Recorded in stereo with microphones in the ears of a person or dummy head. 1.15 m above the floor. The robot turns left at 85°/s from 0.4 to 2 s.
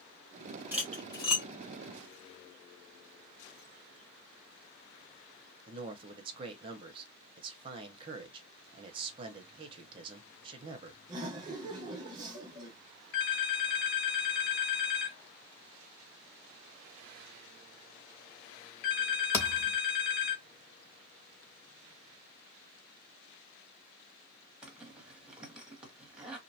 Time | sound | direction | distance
0.7 | cutlery clinking | 10° right (ahead or behind) | 0.7 m
5.7 | a man speaking | 25° right (ahead or behind) | 0.6 m
11.1 | laughter | 25° right (ahead or behind) | 0.8 m
13.1 | a phone ringing | 70° left (ahead or behind) | 1.4 m
19.3 | a thud | 20° left (ahead or behind) | 0.9 m
24.6 | a zipper | centre (ahead or behind) | 0.9 m